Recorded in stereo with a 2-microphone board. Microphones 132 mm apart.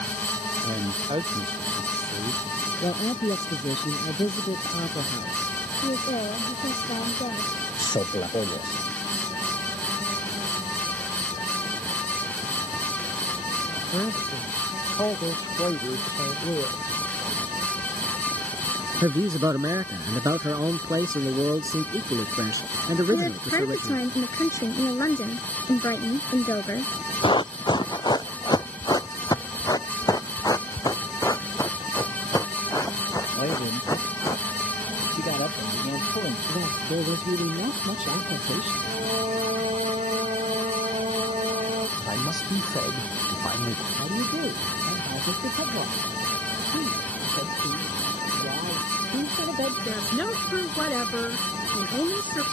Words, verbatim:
And postmistress said, while at the exposition, I visited Opera House. He was there and he just found dead. Soplapollas. For instance, call those flavors Saint Louis. Her views about America and about her own place in the world seemed equally fresh and original to Sir Richmond. Part of the time in the country, near London, in Brighton, in Dover. She got up and began pulling. Yes, there was really not much affectation. I must be fed. If I may. How do you do? And how does the pet walk? Please, said she. Why? Who's got a bed there? No proof whatever. And only Sir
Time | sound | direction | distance
0.6 | a man speaking | 40° right (ahead or behind) | ?
2.8 | a woman speaking | 40° left (ahead or behind) | ?
5.8 | a woman speaking | 45° left (ahead or behind) | ?
7.8 | a man speaking | 35° left (ahead or behind) | ?
13.9 | a man speaking | 25° left (ahead or behind) | ?
19.0 | a man speaking | 25° right (ahead or behind) | ?
23.1 | a woman speaking | 25° left (ahead or behind) | ?
27.2 | running footsteps | 40° left (ahead or behind) | ?
33.4 | a man speaking | 70° left (ahead or behind) | ?
36.5 | a man speaking | 60° right (ahead or behind) | ?
38.8 | a violin | 55° right (ahead or behind) | ?
42.0 | a man speaking | 30° left (ahead or behind) | ?
44.0 | a man speaking | 70° right (ahead or behind) | ?
49.9 | a woman speaking | 10° left (ahead or behind) | ?